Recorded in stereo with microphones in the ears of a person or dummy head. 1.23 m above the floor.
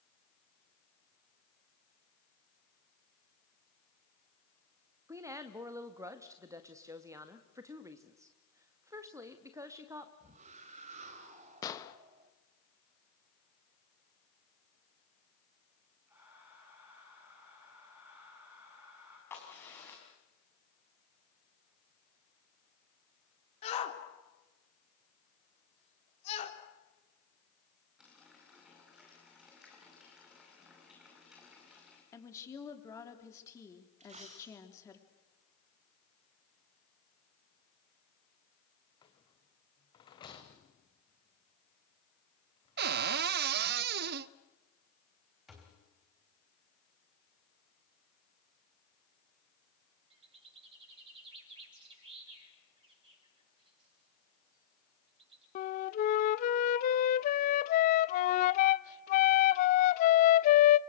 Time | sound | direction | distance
5.1 | a woman speaking | 20° right (ahead or behind) | 1.6 m
10.2 | a whoosh | 35° right (ahead or behind) | 2 m
11.6 | an explosion | 25° left (ahead or behind) | 1.3 m
16.1 | breathing | 15° right (ahead or behind) | 6.5 m
19.3 | a crack | 10° left (ahead or behind) | 5.5 m
23.6 | a shout | 45° left (ahead or behind) | 3.5 m
28.0 | a running tap | 5° right (ahead or behind) | 5.5 m
32.1 | a woman speaking | 20° left (ahead or behind) | 3 m
34.0 | a dropped coin | 30° right (ahead or behind) | 1.8 m
39.0 | a rattle | 20° left (ahead or behind) | 2 m
42.8 | a cupboard door | 55° right (ahead or behind) | 0.7 m
45.5 | a thud | 5° right (ahead or behind) | 3.5 m
50.1 | a bird | 25° right (ahead or behind) | 7 m
55.5 | a flute | 50° left (ahead or behind) | 0.7 m